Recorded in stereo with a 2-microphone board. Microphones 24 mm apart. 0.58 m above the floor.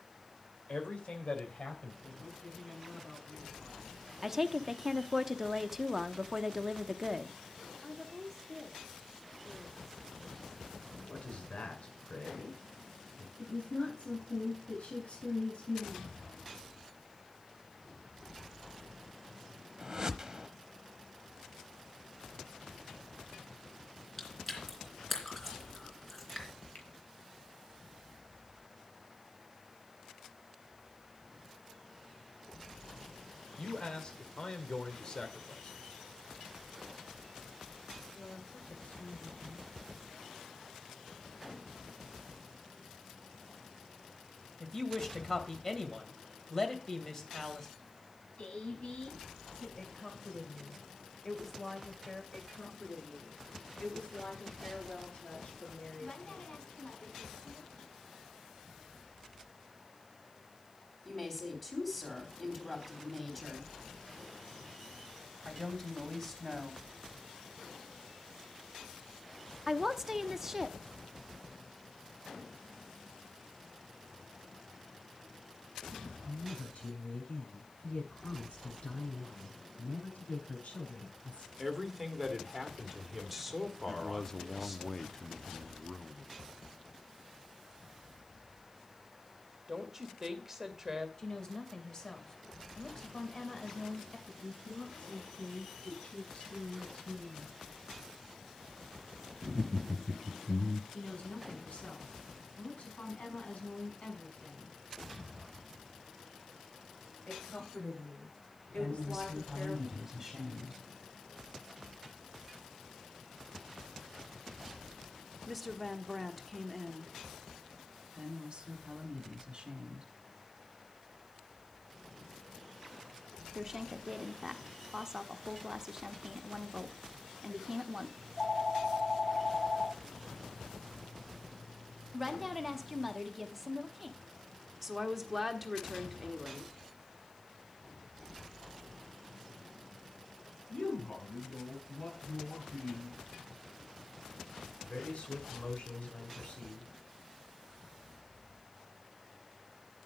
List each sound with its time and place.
0.7 s a man speaking: 60° left (ahead or behind), 3 m; by 1.9 s 70° left (ahead or behind), 3.5 m
2.0 s a man speaking: 70° left (ahead or behind), 4 m
4.2 s a woman speaking: 15° right (ahead or behind), 0.8 m
7.8 s a woman speaking: 20° left (ahead or behind), 1.6 m
10.9 s a man speaking: 70° left (ahead or behind), 5.5 m
13.4 s a woman speaking: 65° left (ahead or behind), 3.5 m
19.8 s a whoosh: 25° right (ahead or behind), 0.9 m
24.2 s chewing: 5° left (ahead or behind), 3.5 m
26.8 s a finger snap: 75° left (ahead or behind), 3 m
33.6 s a man speaking: 35° left (ahead or behind), 2.5 m
38.1 s a woman speaking: 60° left (ahead or behind), 2.5 m
44.6 s a woman speaking: 25° left (ahead or behind), 2.5 m
48.4 s a woman speaking: 65° left (ahead or behind), 4.5 m
49.8 s a woman speaking: 10° left (ahead or behind), 2 m
52.3 s a woman speaking: 55° left (ahead or behind), 8.5 m
56.0 s a woman speaking: 65° left (ahead or behind), 6 m
61.0 s a woman speaking: 15° left (ahead or behind), 3 m
65.5 s a man speaking: 25° left (ahead or behind), 3.5 m
69.7 s a woman speaking: 10° right (ahead or behind), 0.7 m
75.9 s a woman speaking: 70° left (ahead or behind), 7 m
81.6 s a man speaking: centre (ahead or behind), 2 m
83.9 s a man speaking: 20° left (ahead or behind), 0.6 m
89.7 s a woman speaking: 20° right (ahead or behind), 1.9 m
91.2 s a woman speaking: 35° left (ahead or behind), 3 m
94.3 s a woman speaking: 55° left (ahead or behind), 7 m
99.4 s laughter: 5° left (ahead or behind), 0.7 m
100.9 s a woman speaking: 80° left, 5.5 m
107.3 s a woman speaking: 80° left, 7 m
108.8 s a woman speaking: 20° right (ahead or behind), 3.5 m
115.5 s a woman speaking: centre (ahead or behind), 1.1 m
118.2 s a woman speaking: 45° right (ahead or behind), 1.6 m
123.5 s a woman speaking: 15° right (ahead or behind), 1.0 m
128.2 s a phone ringing: 25° left (ahead or behind), 1.3 m
132.1 s a woman speaking: 5° right (ahead or behind), 1.1 m
134.8 s a woman speaking: 5° right (ahead or behind), 1.5 m
140.7 s a man speaking: 80° left, 5 m
144.8 s a man speaking: 70° left (ahead or behind), 5.5 m